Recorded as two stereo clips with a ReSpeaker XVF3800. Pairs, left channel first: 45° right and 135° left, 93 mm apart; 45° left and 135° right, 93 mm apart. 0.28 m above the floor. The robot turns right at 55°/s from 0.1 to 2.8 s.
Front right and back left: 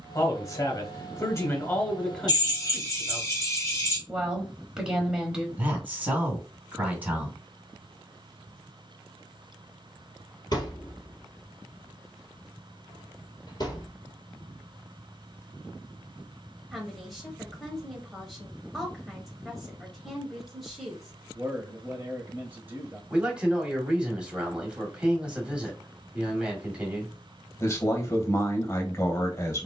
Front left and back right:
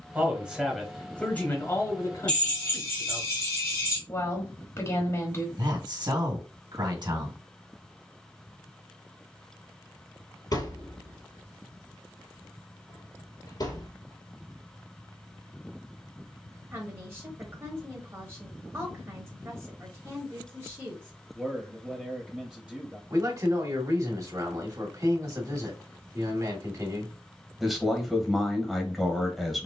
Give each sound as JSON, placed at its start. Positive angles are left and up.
{"t": 0.1, "sound": "a man speaking", "azimuth_deg": -80, "distance_m": 1.5}
{"t": 2.3, "sound": "a drill", "azimuth_deg": -30, "distance_m": 2.5}
{"t": 4.1, "sound": "a woman speaking", "azimuth_deg": 60, "distance_m": 1.0}
{"t": 5.6, "sound": "a man speaking", "azimuth_deg": -155, "distance_m": 2.0}
{"t": 10.5, "sound": "a thud", "azimuth_deg": 0, "distance_m": 1.9}
{"t": 16.7, "sound": "a woman speaking", "azimuth_deg": -135, "distance_m": 1.2}
{"t": 21.4, "sound": "a man speaking", "azimuth_deg": 160, "distance_m": 1.0}
{"t": 23.1, "sound": "a man speaking", "azimuth_deg": -150, "distance_m": 2.0}
{"t": 27.6, "sound": "a man speaking", "azimuth_deg": -45, "distance_m": 1.0}